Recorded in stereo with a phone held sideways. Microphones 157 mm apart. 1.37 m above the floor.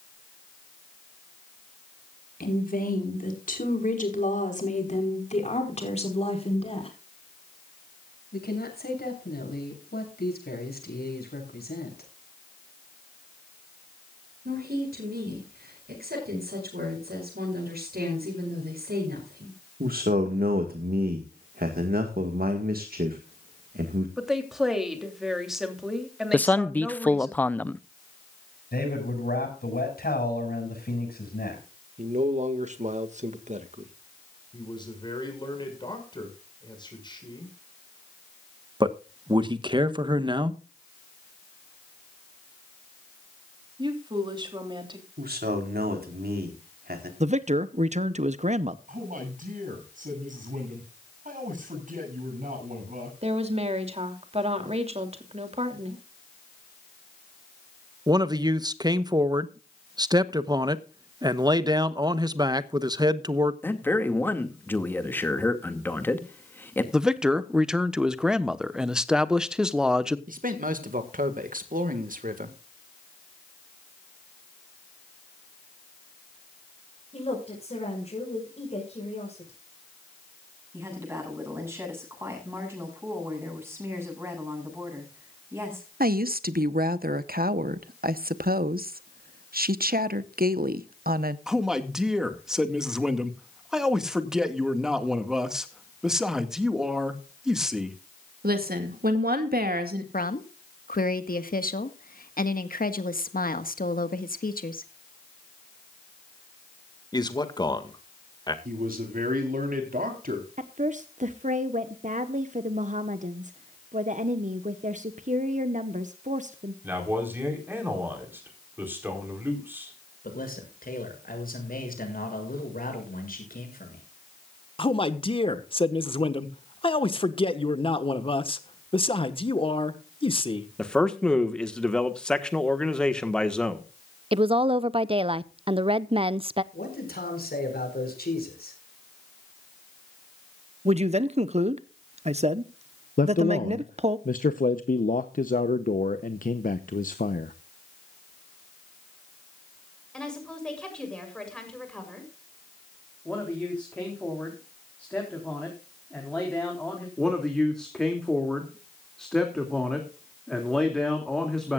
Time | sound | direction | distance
2.4 | a woman speaking | 70° left (ahead or behind) | 5 m
8.3 | a woman speaking | 90° left | 7 m
14.4 | a woman speaking | 85° right | 10 m
19.8 | a man speaking | 75° right (ahead or behind) | 1.8 m
24.2 | a woman speaking | 5° right (ahead or behind) | 3 m
26.3 | a man speaking | 10° left (ahead or behind) | 0.6 m
28.7 | a man speaking | 75° left (ahead or behind) | 8 m
32.0 | a man speaking | 50° right (ahead or behind) | 1.9 m
34.5 | a man speaking | 30° left (ahead or behind) | 6 m
38.8 | a man speaking | 30° right (ahead or behind) | 1.2 m
43.8 | a woman speaking | 30° right (ahead or behind) | 3.5 m
45.2 | a man speaking | 85° right | 4 m
47.2 | a man speaking | 50° right (ahead or behind) | 0.7 m
48.9 | a man speaking | 55° right (ahead or behind) | 8.5 m
53.2 | a woman speaking | 40° right (ahead or behind) | 3 m
58.1 | a man speaking | 25° right (ahead or behind) | 0.9 m
63.6 | a man speaking | 15° left (ahead or behind) | 2 m
66.9 | a man speaking | 5° right (ahead or behind) | 1.1 m
70.3 | a man speaking | 60° right (ahead or behind) | 1.7 m
77.1 | a woman speaking | 40° left (ahead or behind) | 6 m
80.7 | a woman speaking | 15° right (ahead or behind) | 8.5 m
86.0 | a woman speaking | 70° right (ahead or behind) | 1.0 m
91.5 | a man speaking | 5° right (ahead or behind) | 1.9 m
98.4 | a woman speaking | 75° right (ahead or behind) | 2 m
100.1 | a woman speaking | 65° left (ahead or behind) | 1.7 m
107.1 | a man speaking | 25° left (ahead or behind) | 1.9 m
108.7 | a man speaking | 65° right (ahead or behind) | 4 m
110.6 | a woman speaking | 50° right (ahead or behind) | 1.1 m
116.8 | a man speaking | 15° right (ahead or behind) | 4.5 m
120.2 | a man speaking | 65° left (ahead or behind) | 7 m
124.8 | a man speaking | 35° left (ahead or behind) | 1.3 m
130.8 | a man speaking | 5° left (ahead or behind) | 1.4 m
134.3 | a woman speaking | 35° right (ahead or behind) | 0.6 m
136.7 | a man speaking | 80° left | 5.5 m
140.8 | a man speaking | 45° right (ahead or behind) | 0.9 m
143.2 | a man speaking | 60° left (ahead or behind) | 0.8 m
150.1 | a woman speaking | 5° left (ahead or behind) | 7 m
153.2 | a man speaking | 10° left (ahead or behind) | 4 m
157.2 | a man speaking | 5° left (ahead or behind) | 2.5 m